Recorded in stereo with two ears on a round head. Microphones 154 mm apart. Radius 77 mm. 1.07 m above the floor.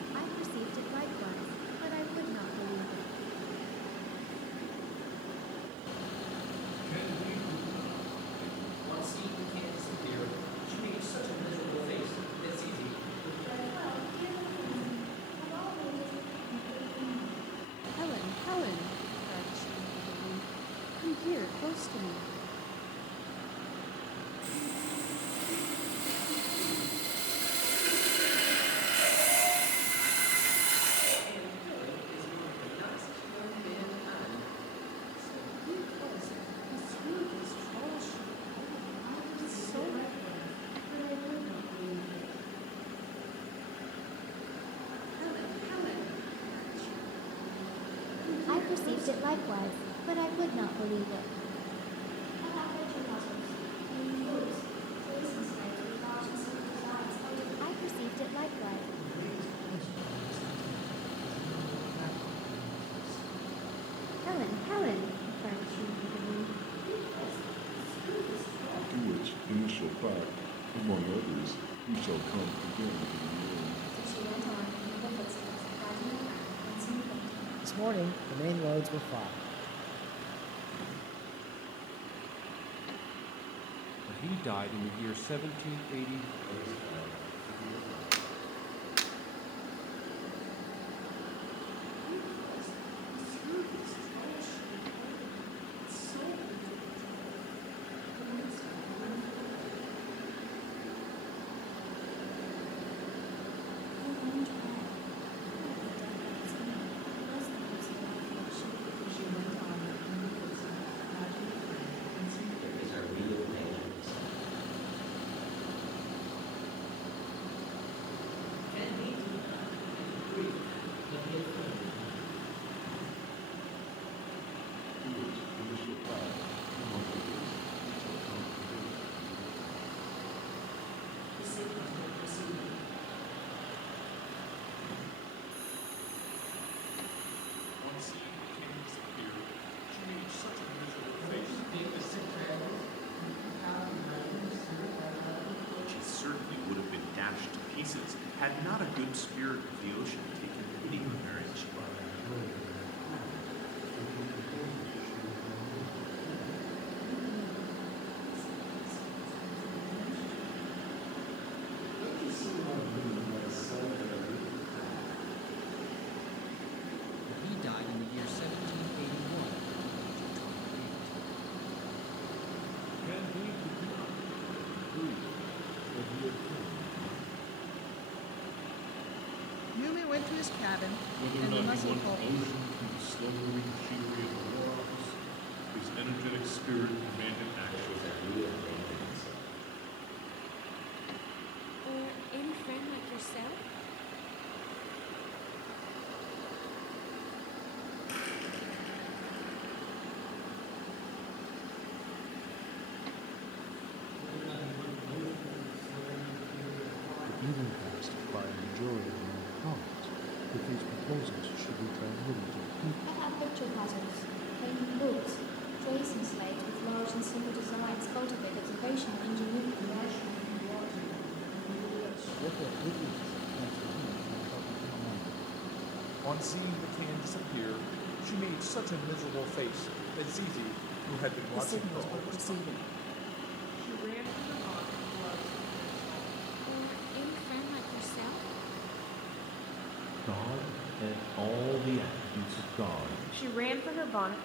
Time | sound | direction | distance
0.1 | a woman speaking | 60° right (ahead or behind) | 0.8 m
6.8 | a man speaking | 55° left (ahead or behind) | 3.5 m
8.9 | a man speaking | 65° left (ahead or behind) | 3 m
13.4 | a woman speaking | 20° right (ahead or behind) | 7 m
18.0 | a woman speaking | 20° left (ahead or behind) | 0.6 m
24.4 | sawing | 60° right (ahead or behind) | 4 m
31.3 | a woman speaking | 60° left (ahead or behind) | 2.5 m
35.6 | a woman speaking | 35° right (ahead or behind) | 1.7 m
39.0 | a woman speaking | 70° right (ahead or behind) | 8 m
45.2 | a woman speaking | 70° right (ahead or behind) | 2.5 m
48.5 | a woman speaking | 25° right (ahead or behind) | 1.1 m
52.4 | a woman speaking | 30° right (ahead or behind) | 6 m
57.6 | a woman speaking | 30° left (ahead or behind) | 0.9 m
59.0 | a man speaking | 25° left (ahead or behind) | 4.5 m
64.2 | a woman speaking | 10° right (ahead or behind) | 1.1 m
66.8 | a woman speaking | 55° right (ahead or behind) | 7 m
68.9 | a man speaking | 40° right (ahead or behind) | 1.1 m
73.9 | a woman speaking | 15° left (ahead or behind) | 3 m
77.6 | a man speaking | 20° right (ahead or behind) | 0.6 m
84.1 | a man speaking | 10° left (ahead or behind) | 0.8 m
86.4 | a man speaking | 65° right (ahead or behind) | 7.5 m
88.1 | a clap | 55° right (ahead or behind) | 1.0 m
92.1 | a woman speaking | 80° right | 3 m
98.2 | a woman speaking | 25° right (ahead or behind) | 3.5 m
104.0 | a woman speaking | 35° right (ahead or behind) | 2.5 m
109.0 | a woman speaking | 10° right (ahead or behind) | 3 m
112.6 | a man speaking | 85° right | 7 m
118.7 | a man speaking | 50° left (ahead or behind) | 4.5 m
125.0 | a man speaking | 5° left (ahead or behind) | 3 m
131.4 | a woman speaking | 45° right (ahead or behind) | 6.5 m
135.5 | a bell | 15° right (ahead or behind) | 3.5 m
137.8 | a man speaking | 80° left | 2 m
141.2 | a woman speaking | 85° right | 8.5 m
145.9 | a man speaking | 80° right | 1.7 m
150.7 | a man speaking | 10° right (ahead or behind) | 8 m
157.0 | a woman speaking | 85° right | 8 m
162.0 | a man speaking | 15° right (ahead or behind) | 3.5 m
167.3 | a man speaking | 65° left (ahead or behind) | 1.0 m
173.0 | a man speaking | 10° left (ahead or behind) | 0.9 m
179.8 | a woman speaking | 60° left (ahead or behind) | 0.6 m
181.2 | a man speaking | 70° right (ahead or behind) | 1.8 m
187.7 | a man speaking | 15° left (ahead or behind) | 3 m
191.8 | a woman speaking | 45° left (ahead or behind) | 0.7 m
198.1 | a rattle | 45° left (ahead or behind) | 4.5 m
204.2 | a man speaking | 5° left (ahead or behind) | 8 m
207.3 | a man speaking | 25° right (ahead or behind) | 0.5 m
213.1 | a woman speaking | 30° left (ahead or behind) | 1.8 m
219.8 | a woman speaking | centre (ahead or behind) | 2.5 m
222.4 | a man speaking | 25° left (ahead or behind) | 0.7 m
226.2 | a man speaking | 20° left (ahead or behind) | 0.9 m
231.5 | a woman speaking | 15° left (ahead or behind) | 1.1 m
233.8 | a woman speaking | 5° right (ahead or behind) | 1.7 m
236.7 | a woman speaking | 65° left (ahead or behind) | 0.6 m
240.3 | a man speaking | 15° right (ahead or behind) | 1.1 m
243.3 | a woman speaking | 10° left (ahead or behind) | 1.3 m